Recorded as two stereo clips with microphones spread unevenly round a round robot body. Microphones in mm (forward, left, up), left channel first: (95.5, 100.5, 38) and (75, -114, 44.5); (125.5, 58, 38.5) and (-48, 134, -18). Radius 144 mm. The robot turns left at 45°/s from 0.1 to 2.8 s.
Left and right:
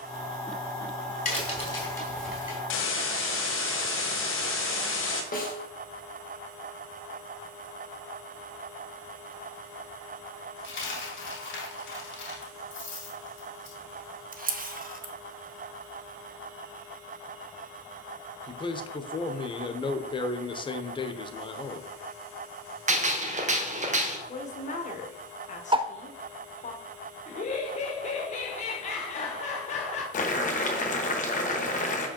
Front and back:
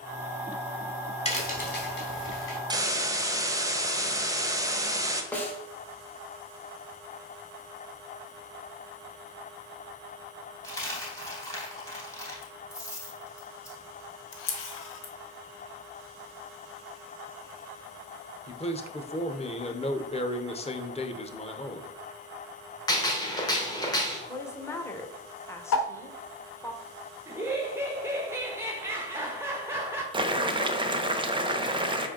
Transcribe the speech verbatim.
He placed before me a note bearing the same date as my home. What is the matter? Asked he. Oh.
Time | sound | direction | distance
1.2 | a crack | 40° left | 3.5 m
2.7 | a hiss | 100° left | 1.1 m
5.3 | a snare drum | 70° left | 1.9 m
10.6 | a dropped coin | 50° left | 3.5 m
14.3 | a camera shutter | 50° right | 1.1 m
18.5 | a man speaking | 40° left | 1.0 m
22.9 | a gunshot | 110° right | 0.9 m
24.3 | a woman speaking | 65° left | 1.2 m
25.7 | a whoosh | 30° right | 0.7 m
27.3 | laughter | 115° left | 0.9 m
30.1 | boiling | 125° left | 0.9 m